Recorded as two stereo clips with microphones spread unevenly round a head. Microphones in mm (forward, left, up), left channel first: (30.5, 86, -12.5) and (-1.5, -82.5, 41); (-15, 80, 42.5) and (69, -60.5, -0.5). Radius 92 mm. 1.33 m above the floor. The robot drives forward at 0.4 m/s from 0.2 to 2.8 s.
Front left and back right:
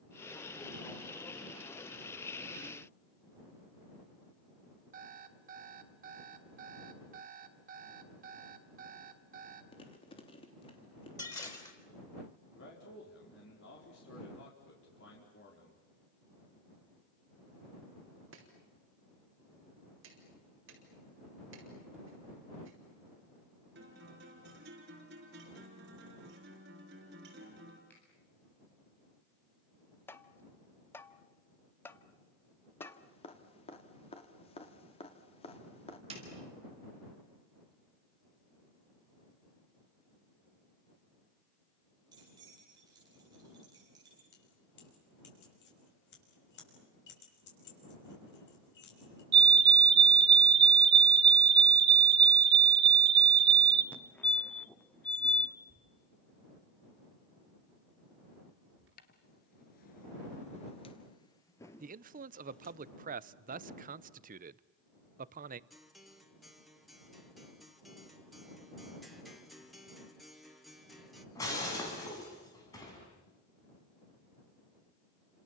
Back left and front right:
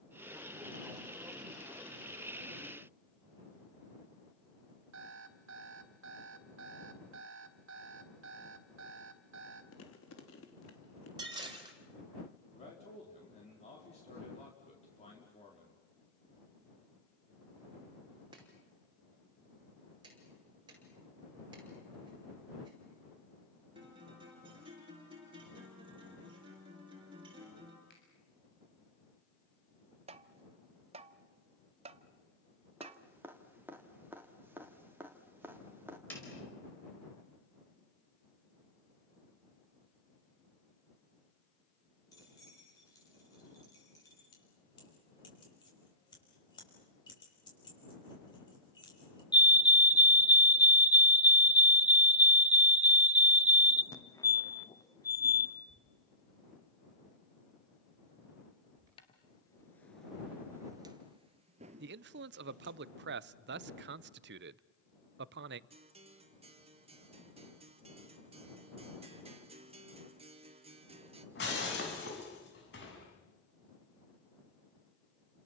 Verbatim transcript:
Rat told him, and off he started hot-foot to find the foreman. The influence of a public press thus constituted upon a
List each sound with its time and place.
4.9 s an alarm clock: 85° right, 1.6 m
9.7 s chewing: 140° left, 3 m
11.2 s dishes clattering: 5° left, 4.5 m
12.5 s a man speaking: 65° left, 4.5 m
18.3 s chopping: 125° right, 5 m
23.8 s a guitar: 125° right, 5.5 m
27.9 s a finger snap: 160° left, 8.5 m
30.1 s tapping: 25° right, 0.8 m
32.8 s dripping: 20° left, 2.5 m
36.1 s a snare drum: 160° right, 5 m
42.1 s keys jangling: 170° right, 9 m
44.3 s keys jangling: 60° left, 6 m
49.3 s a fire alarm: 120° right, 0.9 m
53.9 s a fire alarm: 45° left, 1.1 m
55.7 s a thud: 130° right, 10 m
59.0 s footsteps: 120° left, 1.7 m; by 62.7 s 15° right, 2.5 m
61.8 s a man speaking: 55° right, 0.7 m
65.7 s a guitar: 10° right, 2 m
71.3 s breaking glass: 155° left, 7 m